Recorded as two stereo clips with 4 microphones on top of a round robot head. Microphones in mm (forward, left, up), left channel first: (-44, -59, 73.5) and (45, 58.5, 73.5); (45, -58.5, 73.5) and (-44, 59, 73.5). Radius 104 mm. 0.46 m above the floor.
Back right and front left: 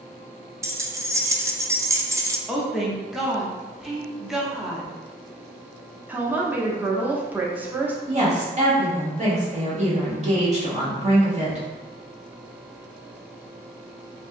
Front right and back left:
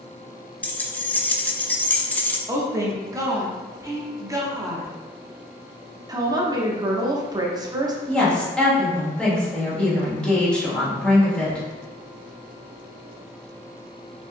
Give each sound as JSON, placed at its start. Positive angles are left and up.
{"t": 0.6, "sound": "keys jangling", "azimuth_deg": 10, "distance_m": 0.6}
{"t": 2.5, "sound": "a woman speaking", "azimuth_deg": 140, "distance_m": 0.8}
{"t": 6.1, "sound": "a woman speaking", "azimuth_deg": 115, "distance_m": 0.7}
{"t": 8.1, "sound": "a woman speaking", "azimuth_deg": 30, "distance_m": 1.4}